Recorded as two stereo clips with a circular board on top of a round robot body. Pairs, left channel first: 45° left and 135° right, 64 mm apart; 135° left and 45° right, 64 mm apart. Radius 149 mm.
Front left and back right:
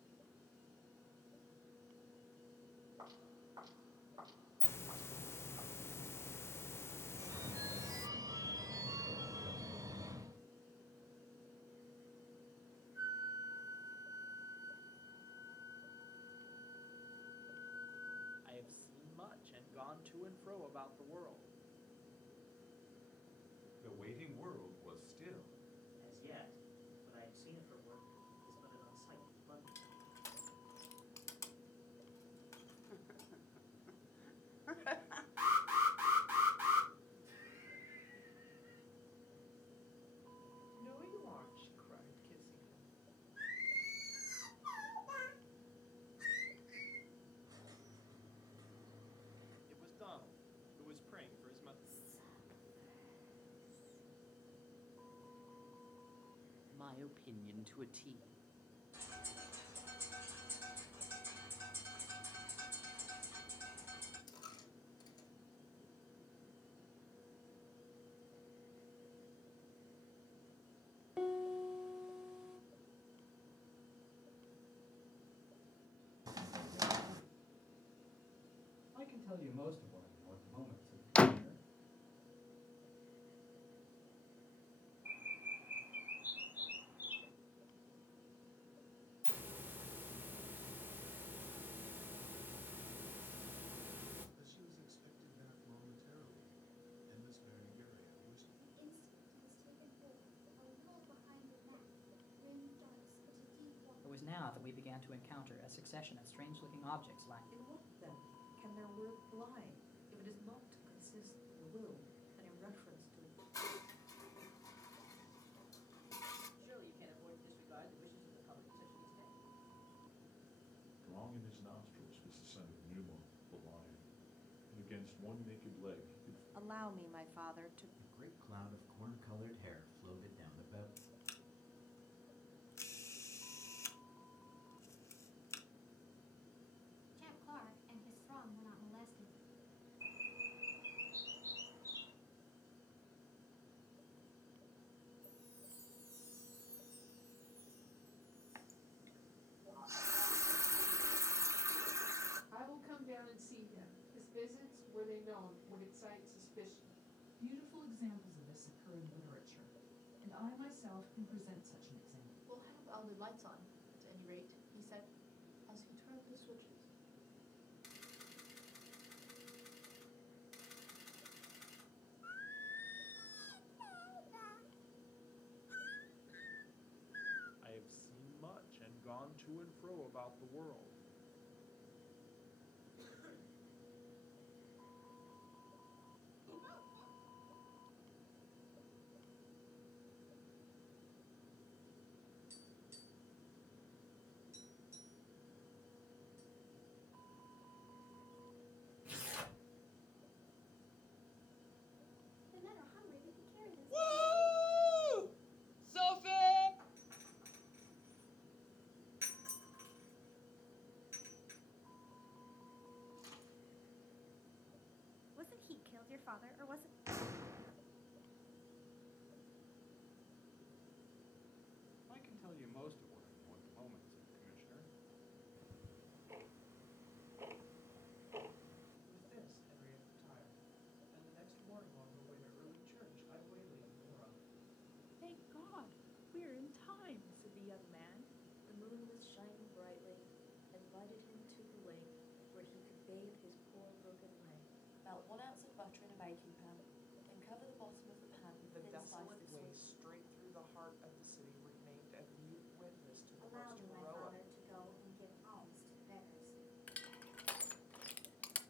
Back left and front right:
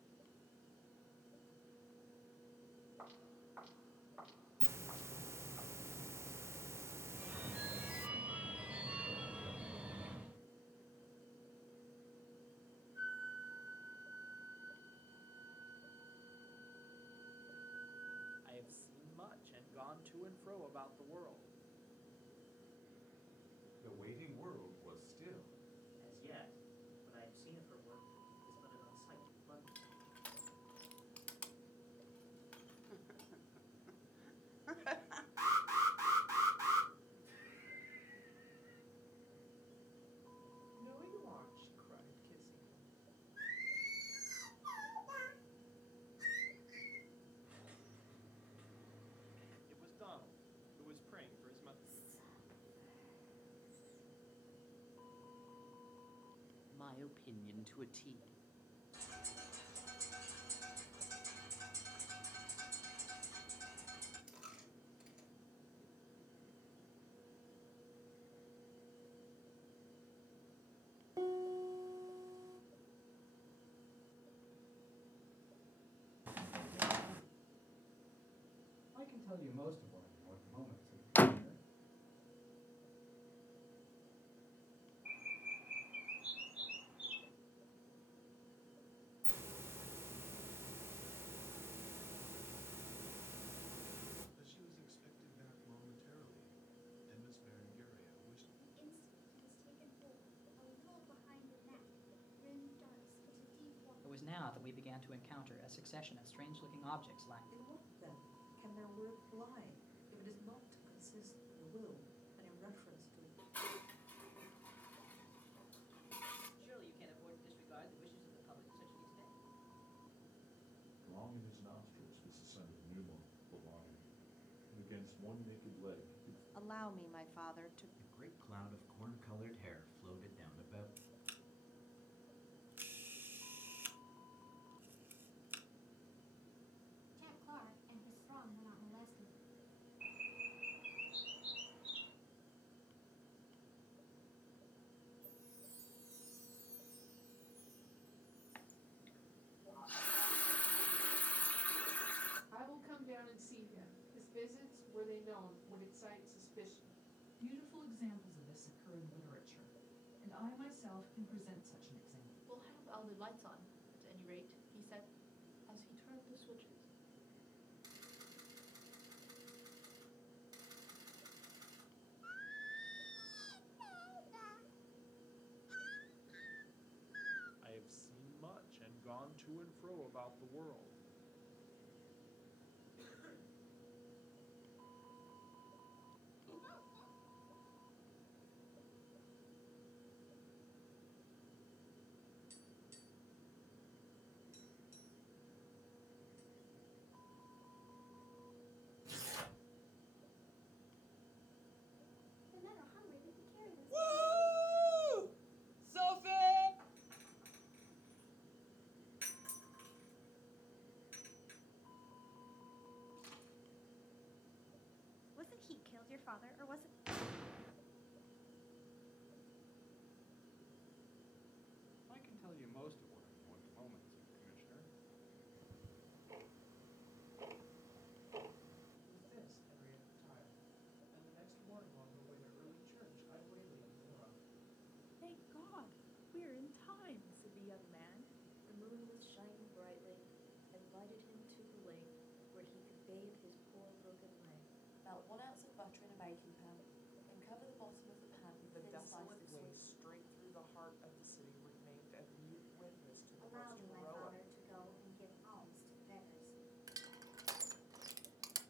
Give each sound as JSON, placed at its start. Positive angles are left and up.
{"t": 3.0, "sound": "footsteps", "azimuth_deg": -105, "distance_m": 4.5}
{"t": 4.6, "sound": "a hiss", "azimuth_deg": -5, "distance_m": 0.6}
{"t": 7.1, "sound": "a phone ringing", "azimuth_deg": -110, "distance_m": 1.0}
{"t": 12.9, "sound": "a flute", "azimuth_deg": -80, "distance_m": 4.0}
{"t": 18.4, "sound": "a man speaking", "azimuth_deg": -80, "distance_m": 1.0}
{"t": 23.8, "sound": "a man speaking", "azimuth_deg": -55, "distance_m": 2.5}
{"t": 26.0, "sound": "a man speaking", "azimuth_deg": -90, "distance_m": 5.5}
{"t": 29.7, "sound": "crushing", "azimuth_deg": 70, "distance_m": 1.2}
{"t": 32.9, "sound": "laughter", "azimuth_deg": 20, "distance_m": 1.1}
{"t": 35.4, "sound": "an alarm", "azimuth_deg": -75, "distance_m": 5.0}
{"t": 37.2, "sound": "laughter", "azimuth_deg": -90, "distance_m": 2.5}
{"t": 40.8, "sound": "a woman speaking", "azimuth_deg": -15, "distance_m": 2.0}
{"t": 43.4, "sound": "singing", "azimuth_deg": -60, "distance_m": 3.0}
{"t": 47.4, "sound": "a squeak", "azimuth_deg": -115, "distance_m": 1.2}
{"t": 49.7, "sound": "a man speaking", "azimuth_deg": -70, "distance_m": 1.3}
{"t": 51.8, "sound": "whispering", "azimuth_deg": -90, "distance_m": 2.5}
{"t": 56.7, "sound": "a woman speaking", "azimuth_deg": 180, "distance_m": 0.9}
{"t": 58.9, "sound": "a bird", "azimuth_deg": -80, "distance_m": 4.0}
{"t": 64.3, "sound": "a dropped coin", "azimuth_deg": 30, "distance_m": 1.2}
{"t": 71.2, "sound": "a piano", "azimuth_deg": -55, "distance_m": 1.2}
{"t": 76.3, "sound": "a crack", "azimuth_deg": -105, "distance_m": 0.7}
{"t": 78.9, "sound": "a man speaking", "azimuth_deg": -85, "distance_m": 4.5}
{"t": 81.2, "sound": "a door slam", "azimuth_deg": 105, "distance_m": 0.6}
{"t": 85.0, "sound": "a bird", "azimuth_deg": -100, "distance_m": 1.6}
{"t": 89.2, "sound": "a hiss", "azimuth_deg": -85, "distance_m": 1.5}
{"t": 94.4, "sound": "a man speaking", "azimuth_deg": -120, "distance_m": 3.5}
{"t": 98.6, "sound": "a woman speaking", "azimuth_deg": -125, "distance_m": 2.5}
{"t": 104.0, "sound": "a man speaking", "azimuth_deg": 70, "distance_m": 0.9}
{"t": 107.5, "sound": "a woman speaking", "azimuth_deg": -75, "distance_m": 2.5}
{"t": 113.4, "sound": "dishes clattering", "azimuth_deg": 75, "distance_m": 1.2}
{"t": 116.6, "sound": "a man speaking", "azimuth_deg": -120, "distance_m": 1.9}
{"t": 121.0, "sound": "a man speaking", "azimuth_deg": -35, "distance_m": 1.7}
{"t": 126.5, "sound": "a woman speaking", "azimuth_deg": -170, "distance_m": 0.9}
{"t": 128.0, "sound": "a man speaking", "azimuth_deg": -125, "distance_m": 3.5}
{"t": 131.0, "sound": "a camera shutter", "azimuth_deg": 10, "distance_m": 0.9}
{"t": 137.2, "sound": "a woman speaking", "azimuth_deg": -50, "distance_m": 4.0}
{"t": 140.0, "sound": "a bird", "azimuth_deg": -115, "distance_m": 1.9}
{"t": 145.2, "sound": "a chime", "azimuth_deg": -85, "distance_m": 5.5}
{"t": 148.6, "sound": "a running tap", "azimuth_deg": -165, "distance_m": 0.8}
{"t": 152.5, "sound": "a woman speaking", "azimuth_deg": -85, "distance_m": 2.5}
{"t": 157.4, "sound": "a woman speaking", "azimuth_deg": -120, "distance_m": 4.0}
{"t": 162.5, "sound": "a woman speaking", "azimuth_deg": -110, "distance_m": 2.0}
{"t": 167.8, "sound": "a camera shutter", "azimuth_deg": -45, "distance_m": 3.0}
{"t": 172.2, "sound": "singing", "azimuth_deg": 65, "distance_m": 0.6}
{"t": 177.6, "sound": "a man speaking", "azimuth_deg": 15, "distance_m": 0.8}
{"t": 183.0, "sound": "a cough", "azimuth_deg": -100, "distance_m": 5.0}
{"t": 186.5, "sound": "a giggle", "azimuth_deg": -170, "distance_m": 1.4}
{"t": 192.5, "sound": "tapping", "azimuth_deg": -90, "distance_m": 2.5}
{"t": 199.1, "sound": "tearing paper", "azimuth_deg": -65, "distance_m": 2.5}
{"t": 202.5, "sound": "a woman speaking", "azimuth_deg": -80, "distance_m": 3.5}
{"t": 203.9, "sound": "a shout", "azimuth_deg": -20, "distance_m": 1.2}
{"t": 206.8, "sound": "a doorbell", "azimuth_deg": -95, "distance_m": 3.5}
{"t": 213.2, "sound": "crushing", "azimuth_deg": -100, "distance_m": 5.0}
{"t": 215.4, "sound": "a woman speaking", "azimuth_deg": -160, "distance_m": 0.9}
{"t": 217.1, "sound": "an explosion", "azimuth_deg": -115, "distance_m": 1.0}
{"t": 222.1, "sound": "a man speaking", "azimuth_deg": 90, "distance_m": 1.3}
{"t": 225.6, "sound": "ticking", "azimuth_deg": -85, "distance_m": 0.5}
{"t": 229.1, "sound": "a woman speaking", "azimuth_deg": -70, "distance_m": 2.5}
{"t": 235.2, "sound": "a woman speaking", "azimuth_deg": 100, "distance_m": 0.9}
{"t": 238.7, "sound": "a woman speaking", "azimuth_deg": 5, "distance_m": 1.6}
{"t": 245.0, "sound": "a woman speaking", "azimuth_deg": 95, "distance_m": 1.8}
{"t": 248.7, "sound": "a woman speaking", "azimuth_deg": 170, "distance_m": 1.3}
{"t": 253.4, "sound": "a woman speaking", "azimuth_deg": -85, "distance_m": 5.5}
{"t": 256.9, "sound": "crushing", "azimuth_deg": -25, "distance_m": 0.7}